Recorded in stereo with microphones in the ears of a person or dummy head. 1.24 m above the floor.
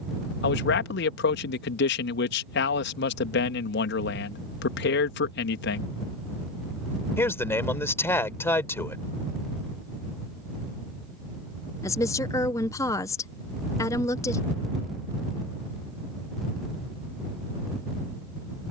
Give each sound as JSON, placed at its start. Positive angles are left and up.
{"t": 0.4, "sound": "a man speaking", "side_deg": 60}
{"t": 7.2, "sound": "a man speaking", "side_deg": 10}
{"t": 11.8, "sound": "a woman speaking", "side_deg": 15}